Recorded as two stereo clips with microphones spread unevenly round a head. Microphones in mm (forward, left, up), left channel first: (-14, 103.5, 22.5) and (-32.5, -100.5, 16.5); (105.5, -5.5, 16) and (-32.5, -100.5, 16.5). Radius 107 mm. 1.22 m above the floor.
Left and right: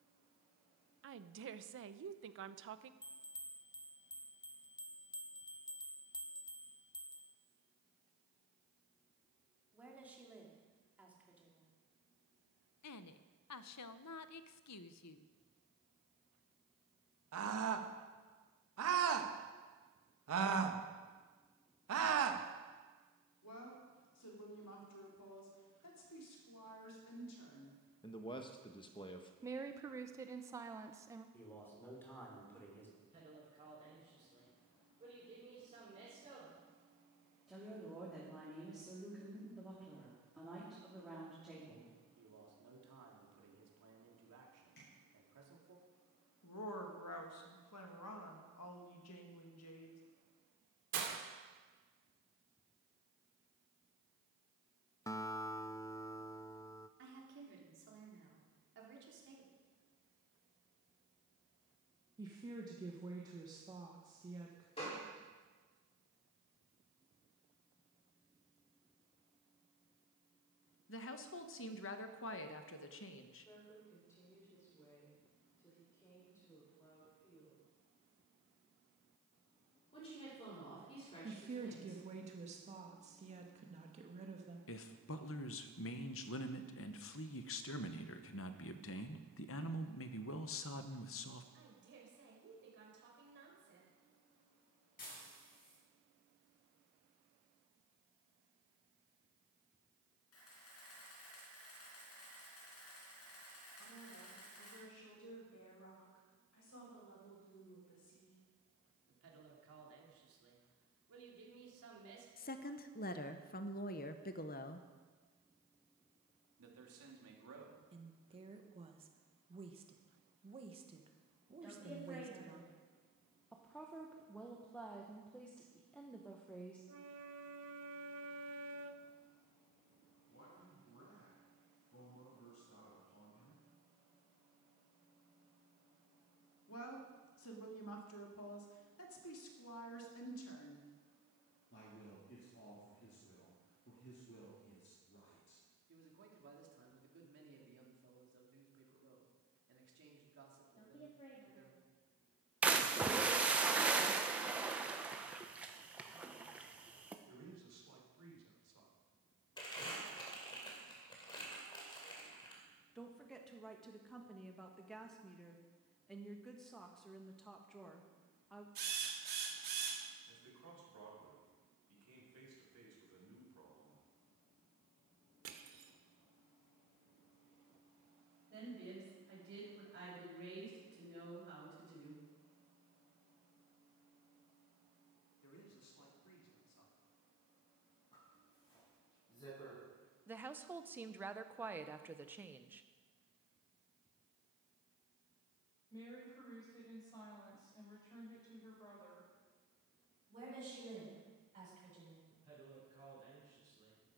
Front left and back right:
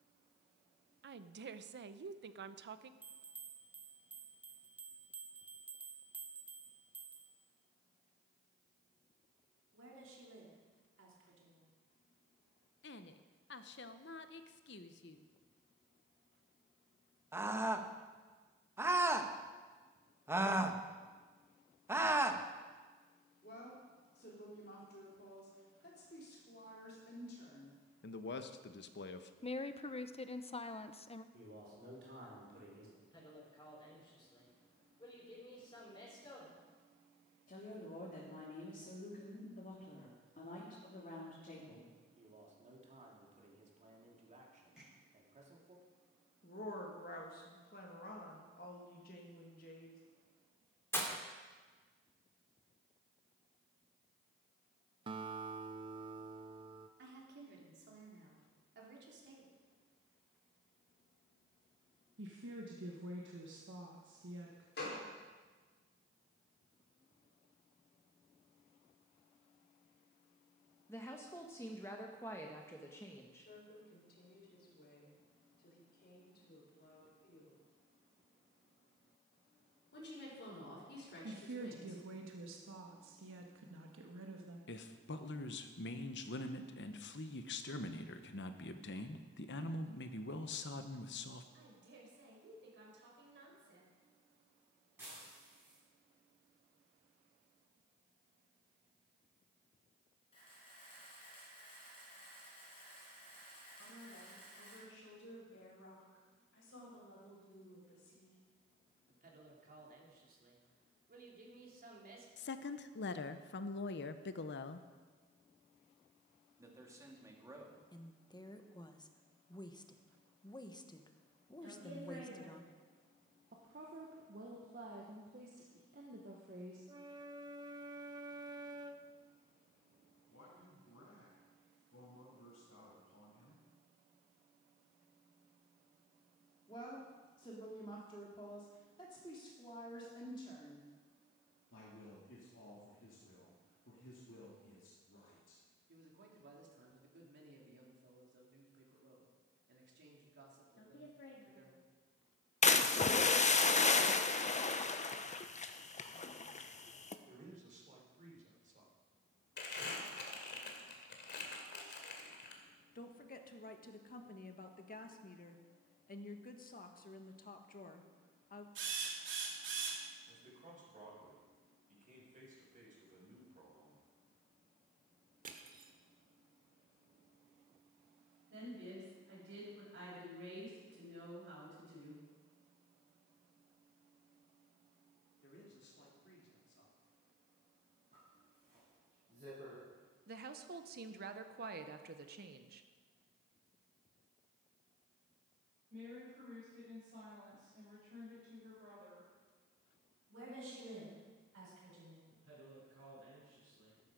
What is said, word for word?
I dare say you think I'm talking. Where does she live? Asked Virginia. Annie, I shall not excuse you. Ah! Ah! Ah! Ah! Well, said William after a pause, that's the squire's intern. In the west, the display of... Mary perused it in silence and... He lost no time in putting his... Penelope called anxiously. Will you give me some mesto? Tell your lord that my name is Sir Lucan the Butler, a knight of the Round Table. He lost no time in putting his plan into action. And pressing for... Roar, grouse, clamor on, all ye genuine jades. I have kindred in Salerno, a rich estate. He feared to give way to his thoughts, yet... The household seemed rather quiet after the change. Sherman continued his way till he came to a plowed field. When she had flown off, he scratched He feared to give way to his thoughts, yet could not get rid of them. If Butler's mange liniment and flea exterminator cannot be obtained, the animal may be well sodden with soft... I dare say you think I'm talking nonsense. Over a shoulder of bare rock, I saw the level blue of the sea. The peddler called anxiously. Will you give me some mess? Second letter from lawyer Bigelow. That their sins may grow. And there it was, wasted, wasted, worse than wasted on. A proverb well applied and placed at the end of the phrase. Why did he brag? Won't one burst out upon him? Well, said William after a pause, that's the squire's intern. My will is all for his will, for his will is right. He was acquainted by this time with a good many of the young fellows of Newspaper Row, and exchanged gossip. Don't be afraid. There is a slight breeze outside. Don't forget to write to the company about the gas meter, and your good socks are in the top drawer. I'll... As they crossed Broadway, he came face to face with a new problem. Then, Bibbs, I did what I've been raised to know how to do. There is a slight breeze outside. Zipper. The household seemed rather quiet after the change. Mary perused it in silence and returned it to her brother. Where does she live? Asked Virginia. Peddler called anxiously.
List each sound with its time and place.
1.0 s a woman speaking: 125° right, 0.7 m
3.0 s a bell: 140° left, 0.6 m
9.7 s a woman speaking: straight behind, 2.5 m
12.8 s a woman speaking: 70° left, 0.7 m
17.3 s a scream: 70° right, 1.4 m
23.4 s a woman speaking: 85° left, 3.5 m
28.0 s a man speaking: 15° left, 1.0 m
29.4 s a woman speaking: 20° right, 0.9 m
31.3 s a man speaking: 165° left, 4 m
33.0 s a man speaking: 35° right, 4 m
37.5 s a woman speaking: 5° right, 3 m
42.2 s a man speaking: 100° right, 3 m
44.8 s tapping: 125° left, 7.5 m
46.4 s a woman speaking: 85° left, 1.8 m
50.9 s breaking glass: 40° right, 2.5 m
55.1 s a guitar: 160° left, 0.5 m
57.0 s a woman speaking: 130° right, 3.5 m
62.2 s a woman speaking: 165° right, 1.4 m
64.8 s a gunshot: 20° left, 4.5 m
70.9 s a woman speaking: 115° left, 1.1 m
73.5 s a woman speaking: 5° left, 4 m
79.9 s a woman speaking: 20° left, 5 m
81.2 s a woman speaking: 155° right, 1.3 m
84.7 s a man speaking: 60° left, 1.0 m
91.5 s a woman speaking: 130° right, 4.5 m
95.0 s dishes clattering: 135° left, 7 m
100.3 s a camera shutter: 100° left, 3.5 m
103.8 s a woman speaking: 55° left, 6 m
109.1 s a man speaking: 110° right, 3.5 m
112.4 s a woman speaking: 35° left, 0.7 m
116.6 s a man speaking: 75° right, 2.5 m
117.9 s a woman speaking: 30° right, 1.3 m
121.6 s a woman speaking: 175° right, 7 m
123.5 s a woman speaking: 170° left, 1.3 m
126.9 s a flute: 75° right, 0.9 m
130.3 s a man speaking: 50° left, 5.5 m
136.7 s a woman speaking: 105° left, 2 m
141.7 s a man speaking: 40° left, 2 m
145.9 s a man speaking: 130° right, 3.5 m
150.8 s a woman speaking: 20° left, 1.9 m
152.6 s a splash: 10° right, 0.9 m
157.3 s a man speaking: 100° right, 3.5 m
159.6 s crumpling: 15° left, 2 m
162.9 s a woman speaking: 5° right, 1.4 m
168.8 s a drill: 140° right, 2.5 m
170.3 s a man speaking: 105° right, 5 m
175.4 s crushing: 105° right, 1.6 m
178.5 s a woman speaking: 140° right, 6.5 m
185.4 s a man speaking: 75° left, 3 m
188.1 s a zipper: 150° left, 7.5 m
190.3 s a woman speaking: 175° right, 0.9 m
195.9 s a woman speaking: 155° left, 6.5 m
200.3 s a woman speaking: 150° right, 8 m
202.3 s a man speaking: 160° right, 7.5 m